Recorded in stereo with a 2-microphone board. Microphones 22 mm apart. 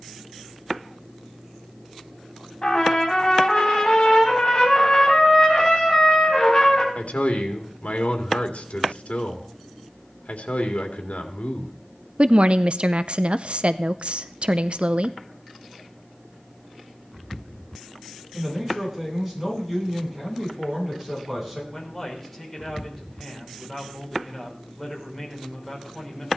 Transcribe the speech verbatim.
I tell you, my own heart stood still. I tell you, I could not move. Good morning, Mister Maxineff, said Noakes, turning slowly. In the nature of things, no union can be formed except by... When light, take it out into pans without molding it up. Let it remain in them about twenty minutes.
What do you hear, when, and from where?
2.6 s a trumpet: 30° left (ahead or behind), 5 m
7.0 s a man speaking: 80° left, 2.5 m
12.2 s a woman speaking: 50° right (ahead or behind), 0.6 m
18.3 s a man speaking: 10° right (ahead or behind), 9.5 m
21.7 s a man speaking: 10° left (ahead or behind), 5 m